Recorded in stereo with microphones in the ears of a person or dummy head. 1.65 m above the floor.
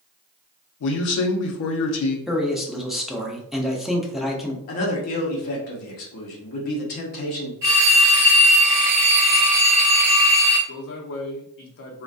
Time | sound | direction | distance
0.8 | a man speaking | 70° left (ahead or behind) | 0.5 m
2.3 | a man speaking | centre (ahead or behind) | 0.6 m
4.7 | a man speaking | 45° left (ahead or behind) | 0.7 m
7.6 | a phone ringing | 30° right (ahead or behind) | 1.4 m
10.7 | a man speaking | 65° left (ahead or behind) | 0.6 m